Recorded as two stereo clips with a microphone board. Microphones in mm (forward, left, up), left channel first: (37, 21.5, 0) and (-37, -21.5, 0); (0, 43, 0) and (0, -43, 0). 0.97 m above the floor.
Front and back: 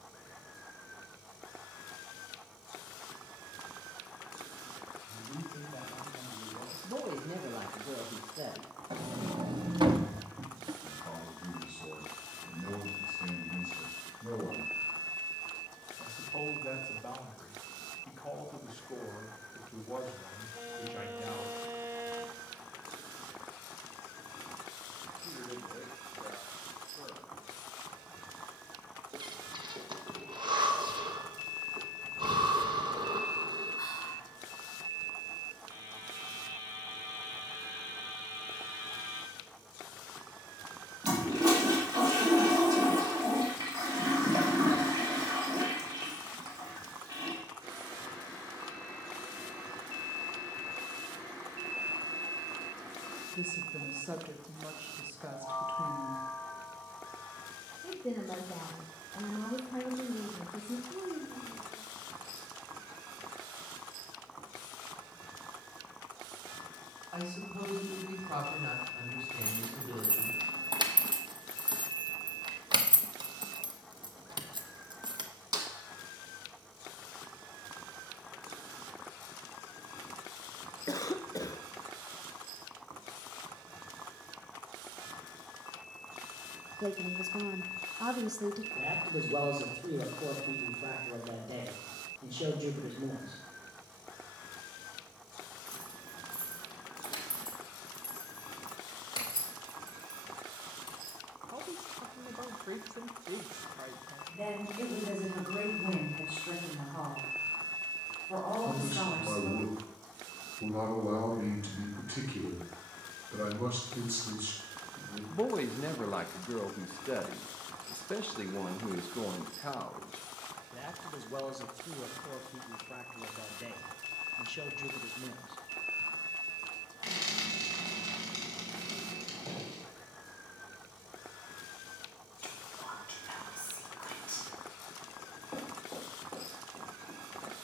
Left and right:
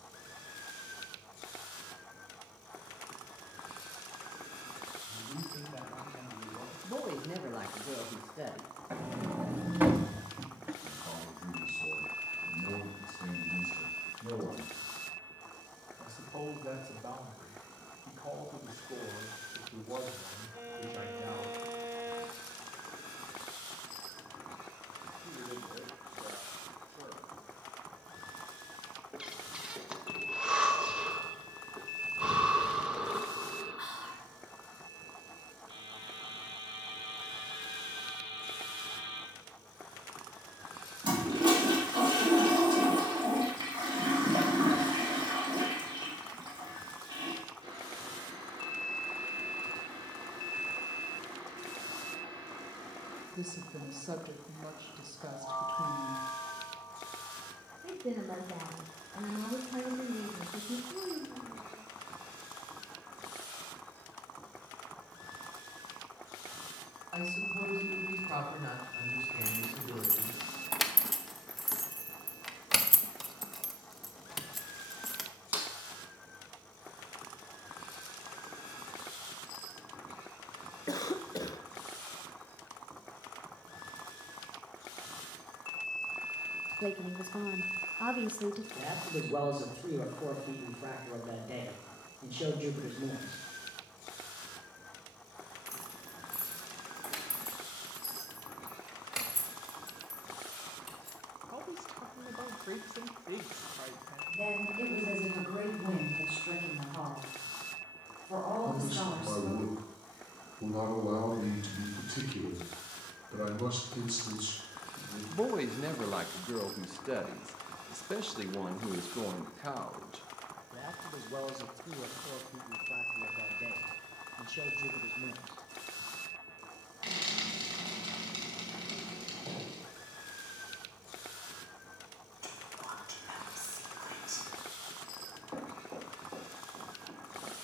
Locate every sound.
5.1 s a man speaking: 5° left, 2.5 m; by 6.7 s 15° right, 2.5 m
6.8 s a woman speaking: 160° right, 0.8 m
8.9 s a sliding door: 155° right, 0.6 m
10.8 s a man speaking: 75° right, 3.5 m
16.0 s a man speaking: 50° right, 1.7 m
20.5 s a violin: 115° right, 0.6 m
25.2 s a man speaking: 70° right, 1.3 m
29.1 s breathing: 165° right, 0.8 m
33.8 s whispering: 10° right, 2 m
35.7 s a buzzer: 100° right, 3.5 m
41.0 s a toilet flushing: 110° right, 2.5 m
47.6 s boiling: 100° right, 4 m
53.4 s a woman speaking: 90° right, 1.2 m
55.2 s a chime: 105° right, 4.5 m
57.8 s a woman speaking: 45° right, 1.3 m
60.9 s a child speaking: 155° right, 1.4 m
67.1 s a man speaking: 135° right, 2.5 m
69.4 s keys jangling: straight behind, 0.7 m
75.5 s a snare drum: 155° right, 1.3 m
80.9 s a cough: 60° left, 0.7 m
86.8 s a woman speaking: 155° right, 0.7 m
88.8 s a man speaking: 145° right, 1.8 m
95.7 s keys jangling: 5° right, 2 m
101.5 s a woman speaking: 120° right, 0.7 m
104.3 s a woman speaking: 85° right, 3.5 m
108.6 s a man speaking: 90° right, 3.5 m
115.3 s a woman speaking: 15° right, 0.7 m
120.7 s a man speaking: 60° right, 0.9 m
127.0 s frying: 115° right, 2 m
132.4 s whispering: 40° right, 2.5 m
135.2 s knocking: 70° right, 2.5 m